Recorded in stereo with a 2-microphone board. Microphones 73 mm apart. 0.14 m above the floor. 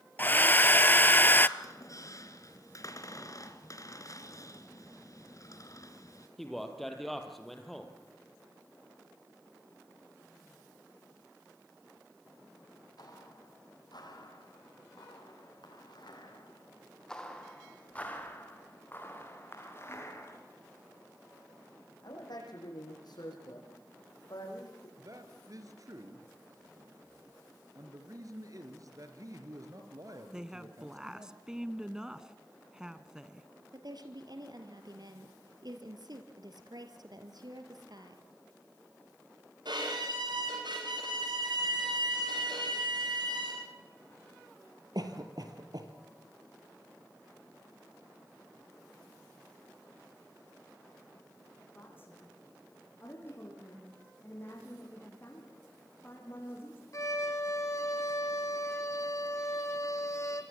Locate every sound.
0.2 s a hair dryer: 25° left (ahead or behind), 0.6 m
1.6 s a squeak: 50° left (ahead or behind), 1.6 m
6.4 s a man speaking: centre (ahead or behind), 3.5 m
13.0 s footsteps: 60° left (ahead or behind), 7.5 m; by 16.6 s 85° left, 8 m
17.1 s footsteps: 10° left (ahead or behind), 4.5 m; by 20.4 s 35° left (ahead or behind), 7.5 m
22.0 s a man speaking: 70° left (ahead or behind), 8 m
25.0 s a man speaking: 55° right (ahead or behind), 3 m
30.3 s a woman speaking: 10° right (ahead or behind), 1.1 m
33.7 s a woman speaking: 65° right (ahead or behind), 3 m
39.6 s a violin: 80° right, 7.5 m
45.0 s a cough: 60° right (ahead or behind), 3 m
51.6 s a woman speaking: 30° left (ahead or behind), 6 m
56.9 s a violin: 45° left (ahead or behind), 2 m